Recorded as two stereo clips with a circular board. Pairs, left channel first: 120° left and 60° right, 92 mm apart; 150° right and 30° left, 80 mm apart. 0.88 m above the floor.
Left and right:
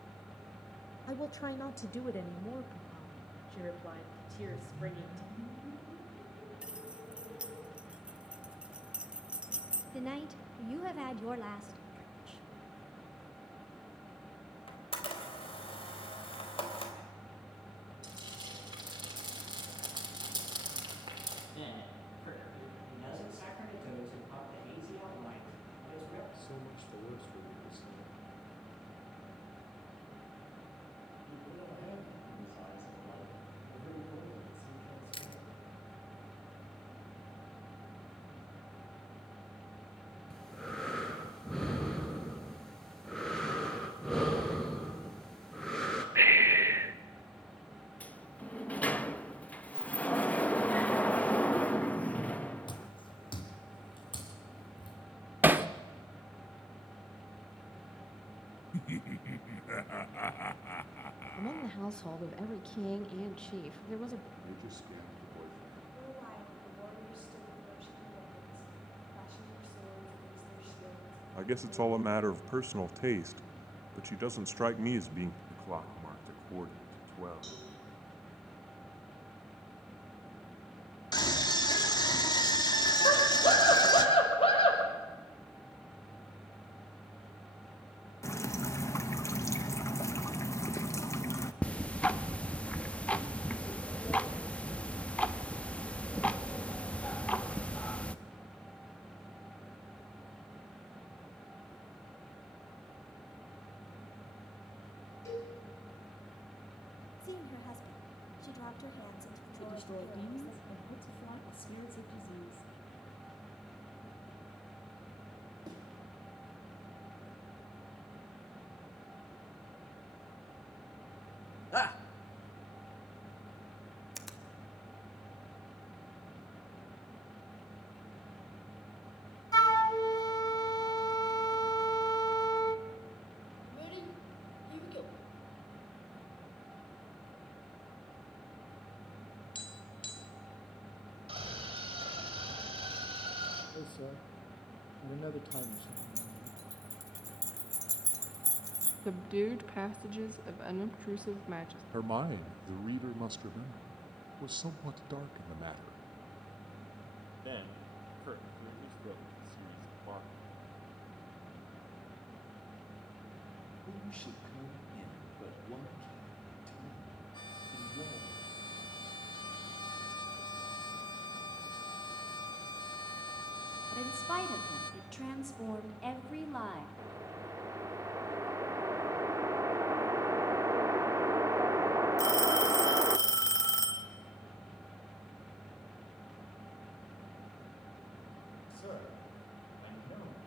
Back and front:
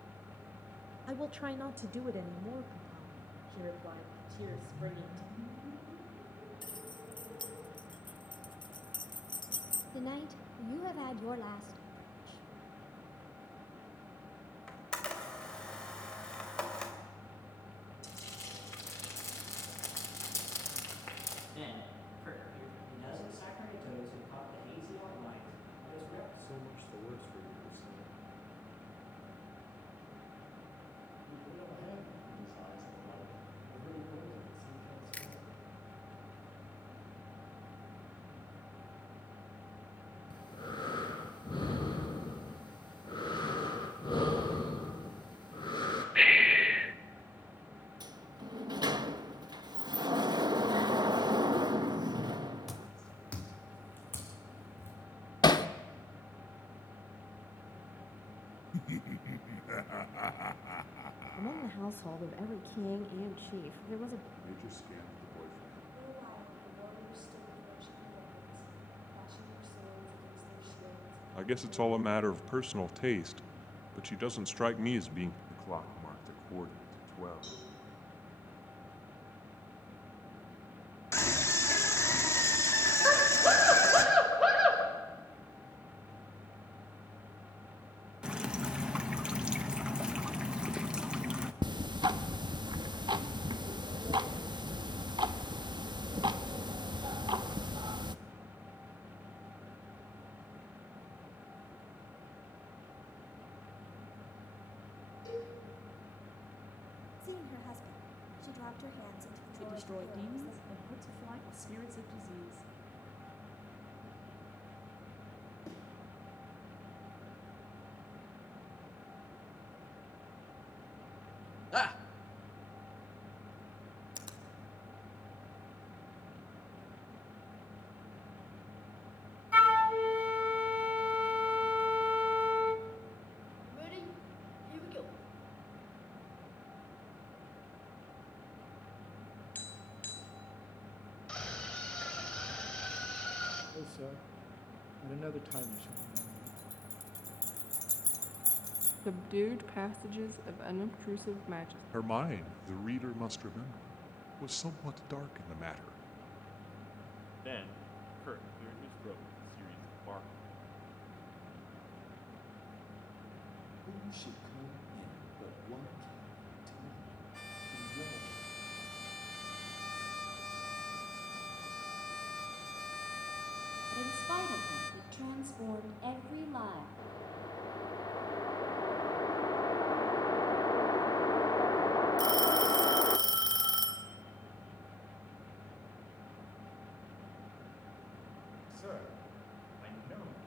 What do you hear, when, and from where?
1.1 s a woman speaking: 115° left, 0.8 m; by 5.2 s 25° left, 2 m
4.2 s a whoosh: 175° right, 7.5 m
6.6 s keys jangling: 140° right, 0.6 m
9.9 s a woman speaking: 145° right, 1.2 m
14.7 s a camera shutter: 130° left, 2.5 m
18.0 s frying: 95° right, 3 m
21.5 s a man speaking: 125° left, 7 m
22.9 s a man speaking: 140° right, 9 m
26.3 s a man speaking: 145° left, 2 m
31.3 s a man speaking: 175° right, 6 m
35.1 s chewing: 140° left, 0.8 m
40.3 s breathing: 155° right, 2.5 m
46.1 s breathing: 45° right, 0.6 m
48.0 s a sliding door: 45° left, 0.5 m
52.7 s footsteps: 120° left, 1.6 m; by 55.0 s 150° left, 4.5 m
55.4 s hammering: 130° right, 0.8 m
58.7 s laughter: straight behind, 0.6 m
61.4 s a woman speaking: 170° right, 0.9 m
64.4 s a man speaking: 100° right, 2 m
66.0 s a woman speaking: 40° left, 3.5 m
71.3 s a man speaking: 45° right, 0.5 m
75.5 s a man speaking: 115° right, 1.2 m
77.4 s a cowbell: 150° right, 6.5 m
81.1 s a scream: 155° left, 2 m
83.0 s a scream: 115° left, 5 m
88.2 s dripping: 100° left, 0.9 m
91.6 s ticking: 45° left, 0.8 m
105.2 s a cowbell: 175° left, 8 m
107.2 s a woman speaking: 165° left, 1.5 m
109.6 s a woman speaking: 115° left, 1.4 m
115.7 s a thud: 105° right, 5.5 m
121.7 s a shout: 140° left, 0.6 m
124.2 s a finger snap: 30° left, 1.3 m
129.5 s a flute: 95° left, 1.0 m
133.6 s a child speaking: 140° left, 2.5 m
139.6 s tapping: 145° left, 1.8 m
141.3 s a scream: 80° right, 3.5 m
143.7 s a man speaking: 110° left, 0.7 m
145.5 s keys jangling: 110° right, 1.1 m
149.1 s a woman speaking: straight ahead, 0.8 m
151.9 s a man speaking: 60° right, 0.6 m
157.4 s a man speaking: 80° right, 1.1 m
163.8 s a man speaking: 165° right, 2.5 m
167.3 s a violin: 125° left, 1.4 m
173.9 s a woman speaking: 30° left, 1.8 m
177.0 s a whoosh: 115° right, 0.9 m
182.2 s a phone ringing: 65° left, 1.4 m
188.7 s a man speaking: 130° left, 4.5 m